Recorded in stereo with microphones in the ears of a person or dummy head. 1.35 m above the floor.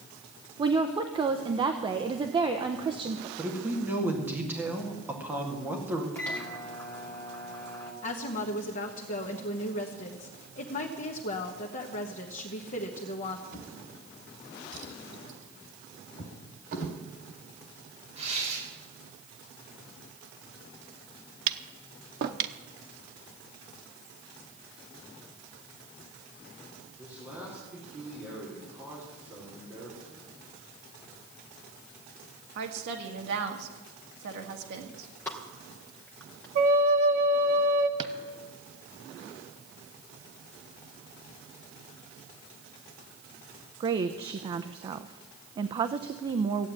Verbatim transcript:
When your foot goes in that way, it is a very unchristian foot. But if we know in detail upon what the... As her mother was about to go into a new residence, it might be as well that that residence should be fitted to the want. This last peculiarity caused some embarrassment. Hard study, no doubt, said her husband. Grave, she found herself, and positively more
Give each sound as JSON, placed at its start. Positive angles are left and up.
{"t": 0.6, "sound": "a woman speaking", "side_deg": -25, "distance_m": 0.8}
{"t": 3.4, "sound": "a man speaking", "side_deg": -10, "distance_m": 2.0}
{"t": 6.2, "sound": "a microwave", "side_deg": 15, "distance_m": 2.0}
{"t": 8.0, "sound": "a woman speaking", "side_deg": 45, "distance_m": 1.3}
{"t": 13.5, "sound": "a drawer", "side_deg": -60, "distance_m": 2.0}
{"t": 18.1, "sound": "tearing paper", "side_deg": -35, "distance_m": 9.0}
{"t": 21.5, "sound": "tapping", "side_deg": -55, "distance_m": 0.8}
{"t": 26.9, "sound": "a man speaking", "side_deg": -10, "distance_m": 3.5}
{"t": 32.5, "sound": "a woman speaking", "side_deg": -65, "distance_m": 1.9}
{"t": 35.2, "sound": "a pop", "side_deg": 15, "distance_m": 1.0}
{"t": 36.5, "sound": "a flute", "side_deg": -45, "distance_m": 0.8}
{"t": 38.0, "sound": "a drawer", "side_deg": -35, "distance_m": 1.0}
{"t": 43.8, "sound": "a woman speaking", "side_deg": -25, "distance_m": 0.5}